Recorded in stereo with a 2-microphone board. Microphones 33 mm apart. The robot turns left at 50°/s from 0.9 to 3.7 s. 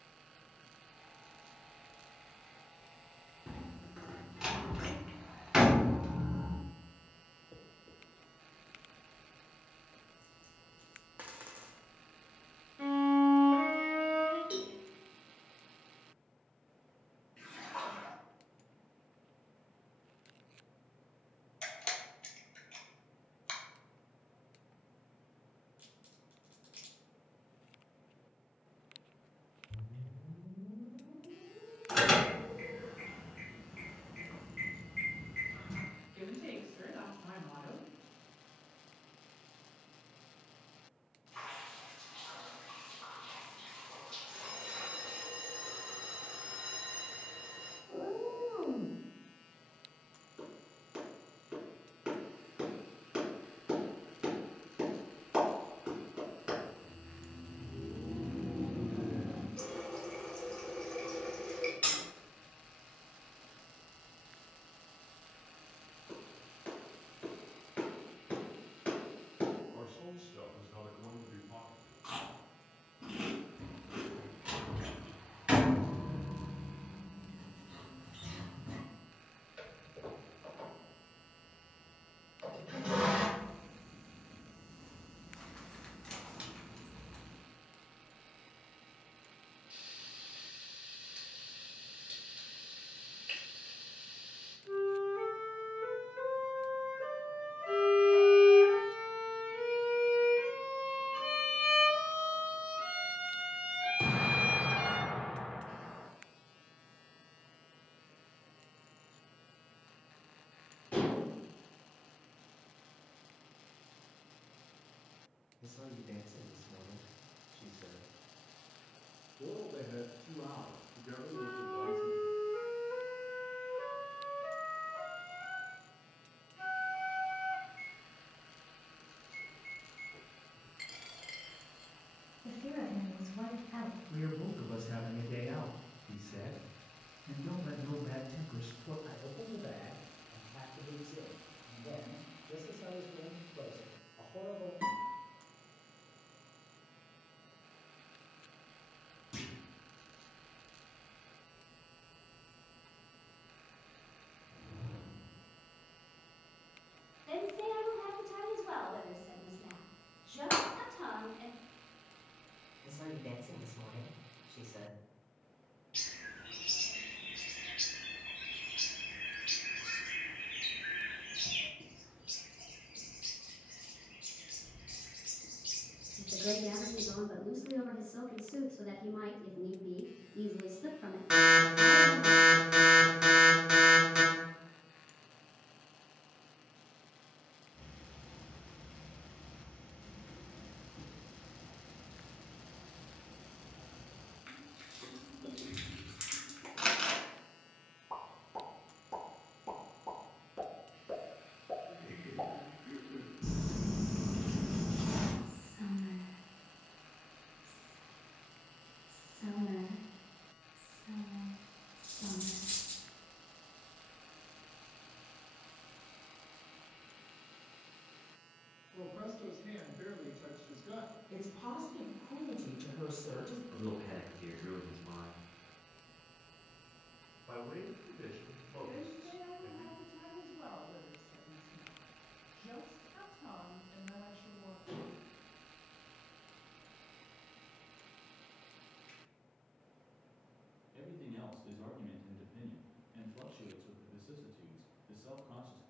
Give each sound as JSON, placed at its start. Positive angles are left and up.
{"t": 3.5, "sound": "a door slam", "side_deg": -25, "distance_m": 0.9}
{"t": 7.5, "sound": "a dropped coin", "side_deg": -65, "distance_m": 0.6}
{"t": 12.8, "sound": "a violin", "side_deg": -75, "distance_m": 1.2}
{"t": 14.5, "sound": "a cowbell", "side_deg": -45, "distance_m": 1.2}
{"t": 17.4, "sound": "a splash", "side_deg": 25, "distance_m": 1.5}
{"t": 21.6, "sound": "a camera shutter", "side_deg": 35, "distance_m": 0.7}
{"t": 25.8, "sound": "a crack", "side_deg": -65, "distance_m": 1.1}
{"t": 29.7, "sound": "a whoosh", "side_deg": -60, "distance_m": 1.3}
{"t": 31.9, "sound": "an alarm", "side_deg": 5, "distance_m": 1.3}
{"t": 36.1, "sound": "a woman speaking", "side_deg": -35, "distance_m": 1.7}
{"t": 41.3, "sound": "dripping", "side_deg": 20, "distance_m": 1.1}
{"t": 44.3, "sound": "a bell", "side_deg": -55, "distance_m": 0.9}
{"t": 47.9, "sound": "a cat meowing", "side_deg": -65, "distance_m": 1.3}
{"t": 50.4, "sound": "a clap", "side_deg": -25, "distance_m": 1.5}
{"t": 56.6, "sound": "laughter", "side_deg": -30, "distance_m": 1.8}
{"t": 59.6, "sound": "a running tap", "side_deg": 30, "distance_m": 0.8}
{"t": 61.8, "sound": "breaking glass", "side_deg": 50, "distance_m": 1.5}
{"t": 66.1, "sound": "a clap", "side_deg": 55, "distance_m": 1.7}
{"t": 69.7, "sound": "a man speaking", "side_deg": -15, "distance_m": 1.2}
{"t": 72.0, "sound": "chewing", "side_deg": -15, "distance_m": 0.7}
{"t": 73.6, "sound": "a door slam", "side_deg": -35, "distance_m": 1.8}
{"t": 79.6, "sound": "a toilet flushing", "side_deg": -35, "distance_m": 1.9}
{"t": 83.4, "sound": "crumpling", "side_deg": 20, "distance_m": 1.2}
{"t": 86.4, "sound": "a snare drum", "side_deg": -40, "distance_m": 0.5}
{"t": 89.7, "sound": "frying", "side_deg": -45, "distance_m": 1.1}
{"t": 94.7, "sound": "a flute", "side_deg": -70, "distance_m": 0.9}
{"t": 97.7, "sound": "a violin", "side_deg": -35, "distance_m": 1.0}
{"t": 104.0, "sound": "an explosion", "side_deg": 15, "distance_m": 0.6}
{"t": 110.9, "sound": "dishes clattering", "side_deg": 55, "distance_m": 1.7}
{"t": 115.6, "sound": "a man speaking", "side_deg": -15, "distance_m": 1.5}
{"t": 119.4, "sound": "a man speaking", "side_deg": 15, "distance_m": 1.4}
{"t": 121.3, "sound": "a flute", "side_deg": 35, "distance_m": 0.6}
{"t": 127.7, "sound": "a microwave", "side_deg": -5, "distance_m": 1.0}
{"t": 130.8, "sound": "a dropped coin", "side_deg": -15, "distance_m": 0.5}
{"t": 132.4, "sound": "a woman speaking", "side_deg": 10, "distance_m": 1.3}
{"t": 134.1, "sound": "a man speaking", "side_deg": 25, "distance_m": 1.5}
{"t": 139.0, "sound": "a man speaking", "side_deg": 15, "distance_m": 1.6}
{"t": 144.8, "sound": "a guitar", "side_deg": -60, "distance_m": 1.2}
{"t": 149.3, "sound": "a clunk", "side_deg": -15, "distance_m": 0.8}
{"t": 154.5, "sound": "a whoosh", "side_deg": -20, "distance_m": 0.7}
{"t": 157.3, "sound": "a woman speaking", "side_deg": 0, "distance_m": 1.1}
{"t": 160.5, "sound": "breaking glass", "side_deg": 55, "distance_m": 1.5}
{"t": 162.8, "sound": "a man speaking", "side_deg": -20, "distance_m": 1.4}
{"t": 165.9, "sound": "a bird", "side_deg": 40, "distance_m": 0.8}
{"t": 171.8, "sound": "a bird", "side_deg": -50, "distance_m": 0.8}
{"t": 176.2, "sound": "a woman speaking", "side_deg": 30, "distance_m": 1.5}
{"t": 181.3, "sound": "an alarm", "side_deg": -20, "distance_m": 1.1}
{"t": 187.7, "sound": "ticking", "side_deg": 50, "distance_m": 0.6}
{"t": 194.5, "sound": "crushing", "side_deg": -20, "distance_m": 0.9}
{"t": 196.8, "sound": "crumpling", "side_deg": 30, "distance_m": 0.6}
{"t": 198.1, "sound": "a pop", "side_deg": 0, "distance_m": 0.7}
{"t": 201.9, "sound": "laughter", "side_deg": 35, "distance_m": 1.9}
{"t": 203.4, "sound": "crumpling", "side_deg": 10, "distance_m": 1.5}
{"t": 205.4, "sound": "whispering", "side_deg": 50, "distance_m": 1.5}
{"t": 212.0, "sound": "a dropped coin", "side_deg": 60, "distance_m": 1.1}
{"t": 218.9, "sound": "a woman speaking", "side_deg": -35, "distance_m": 1.4}
{"t": 221.3, "sound": "a woman speaking", "side_deg": 10, "distance_m": 1.8}
{"t": 223.7, "sound": "a man speaking", "side_deg": -40, "distance_m": 1.9}
{"t": 227.5, "sound": "a man speaking", "side_deg": -40, "distance_m": 1.7}
{"t": 228.9, "sound": "a woman speaking", "side_deg": 30, "distance_m": 1.5}
{"t": 234.9, "sound": "dishes clattering", "side_deg": 0, "distance_m": 1.2}
{"t": 239.1, "sound": "a finger snap", "side_deg": 40, "distance_m": 2.0}
{"t": 240.9, "sound": "a man speaking", "side_deg": -40, "distance_m": 1.4}